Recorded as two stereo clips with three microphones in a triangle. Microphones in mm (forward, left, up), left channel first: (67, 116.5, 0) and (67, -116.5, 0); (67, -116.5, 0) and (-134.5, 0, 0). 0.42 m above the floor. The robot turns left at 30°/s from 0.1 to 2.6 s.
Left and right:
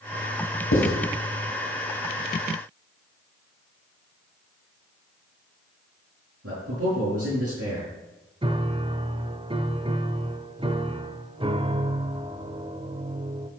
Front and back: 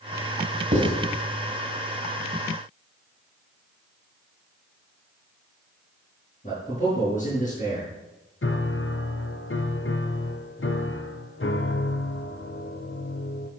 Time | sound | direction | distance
0.7 | writing | 100° left | 3 m
6.4 | a man speaking | 85° right | 6 m
8.4 | a piano | 25° right | 0.7 m